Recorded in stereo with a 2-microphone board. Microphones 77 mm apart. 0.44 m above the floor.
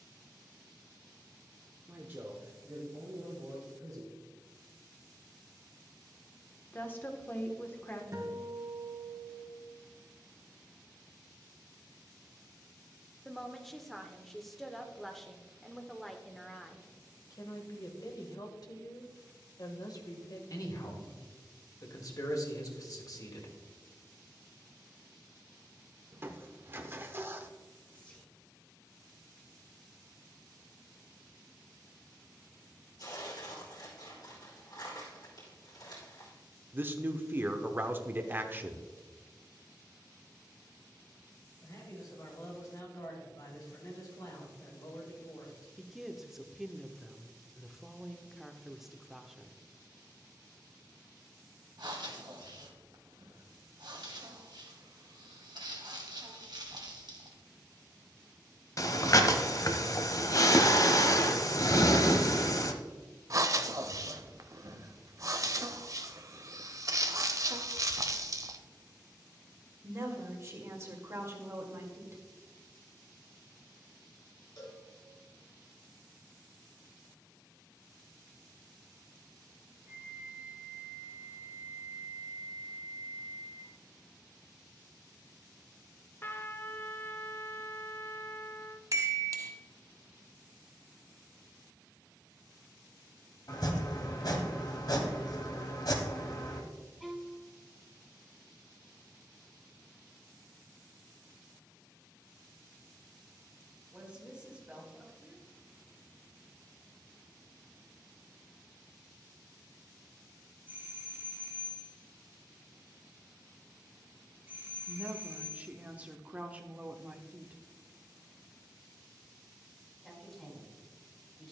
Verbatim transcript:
My Joe, there's only one boy, who's he? Dust a plate with crackers. The moment she saw him, she stood up blushing and with a light in her eye. Can I be of any help to you? And thus repay anyhow. The conspiracy has succeeded. This new fear aroused me to action. The happiness of our love was now darkened by this tremendous cloud that lowered before us. He gives his opinion of them in the following characteristic fashion. Never, she answered, crouching low at my feet. Was Missus Belknap here? Never, she answered, crouching low at my feet. Chapter ten.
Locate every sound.
1.9 s a man speaking: 20° right (ahead or behind), 0.9 m; by 4.2 s 30° right (ahead or behind), 4 m
6.7 s a woman speaking: 25° left (ahead or behind), 1.2 m
8.1 s a guitar: 45° right (ahead or behind), 2 m
13.2 s a woman speaking: 5° left (ahead or behind), 1.0 m
17.3 s a woman speaking: 55° left (ahead or behind), 1.5 m
20.5 s a man speaking: 55° left (ahead or behind), 2.0 m
26.1 s crushing: 30° right (ahead or behind), 0.8 m
27.9 s whispering: 20° left (ahead or behind), 1.5 m
33.0 s tearing paper: 60° left (ahead or behind), 4.5 m
36.7 s a man speaking: 25° right (ahead or behind), 0.8 m
41.6 s a man speaking: 55° left (ahead or behind), 4 m
45.8 s a woman speaking: 5° right (ahead or behind), 0.8 m
51.8 s breathing: 70° right (ahead or behind), 1.6 m
58.8 s breathing: 50° left (ahead or behind), 0.8 m
63.3 s breathing: 45° right (ahead or behind), 0.7 m
69.8 s a woman speaking: 40° right (ahead or behind), 1.8 m
74.6 s a cowbell: 60° left (ahead or behind), 3 m
79.9 s a flute: 30° right (ahead or behind), 2.0 m
86.2 s a trumpet: 30° left (ahead or behind), 0.6 m
88.9 s a chime: 45° right (ahead or behind), 0.9 m
93.5 s chopping: 60° left (ahead or behind), 1.5 m
97.0 s a violin: centre (ahead or behind), 1.1 m
103.9 s a woman speaking: 15° right (ahead or behind), 2.5 m
110.7 s a doorbell: 30° right (ahead or behind), 2.5 m
114.9 s a woman speaking: 20° right (ahead or behind), 0.8 m
120.0 s a woman speaking: 5° left (ahead or behind), 4 m